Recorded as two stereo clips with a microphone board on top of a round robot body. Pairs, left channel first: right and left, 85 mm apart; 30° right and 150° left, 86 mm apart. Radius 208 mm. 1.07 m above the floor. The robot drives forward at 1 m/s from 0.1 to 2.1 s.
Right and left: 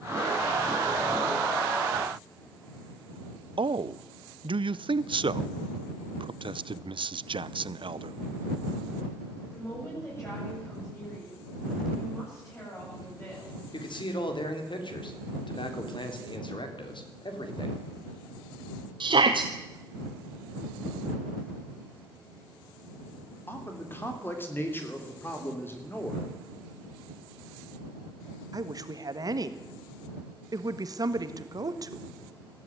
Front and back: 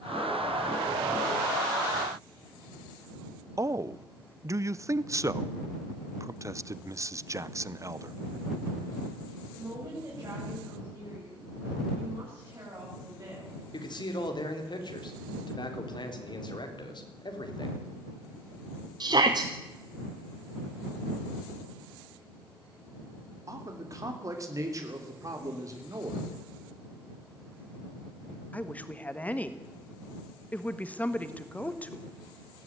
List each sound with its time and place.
3.6 s a man speaking: 100° left, 0.8 m
9.5 s a woman speaking: 150° right, 9.5 m
13.7 s a man speaking: 65° right, 3.5 m
19.0 s a shout: 115° left, 1.4 m
23.5 s a man speaking: 155° right, 3 m
28.5 s a woman speaking: 45° left, 1.6 m